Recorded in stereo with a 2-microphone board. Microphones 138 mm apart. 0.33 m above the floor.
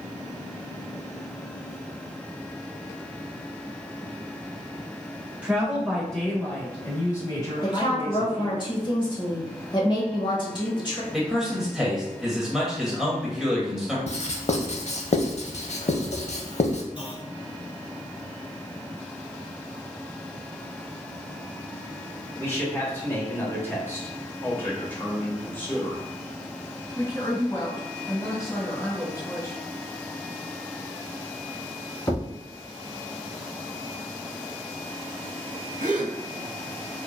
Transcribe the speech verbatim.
Travel by daylight and use major highways. The captain wrote one or two things to me that made me want to do the trip. A person's taste is as much his own peculiar concern. We should have to make another test. I'll take a turn and consider. We can't really well. I'm not sorry to idle as much.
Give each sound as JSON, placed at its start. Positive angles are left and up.
{"t": 5.4, "sound": "a woman speaking", "side_deg": -10, "distance_m": 1.5}
{"t": 7.6, "sound": "a woman speaking", "side_deg": 35, "distance_m": 1.0}
{"t": 11.1, "sound": "a man speaking", "side_deg": 0, "distance_m": 1.5}
{"t": 14.1, "sound": "writing", "side_deg": 55, "distance_m": 0.5}
{"t": 16.9, "sound": "a clunk", "side_deg": 40, "distance_m": 0.7}
{"t": 22.4, "sound": "a man speaking", "side_deg": 20, "distance_m": 1.7}
{"t": 24.4, "sound": "a man speaking", "side_deg": 15, "distance_m": 1.3}
{"t": 26.9, "sound": "a woman speaking", "side_deg": 25, "distance_m": 1.8}
{"t": 32.1, "sound": "a thud", "side_deg": 25, "distance_m": 1.5}
{"t": 35.8, "sound": "a gasp", "side_deg": -70, "distance_m": 0.8}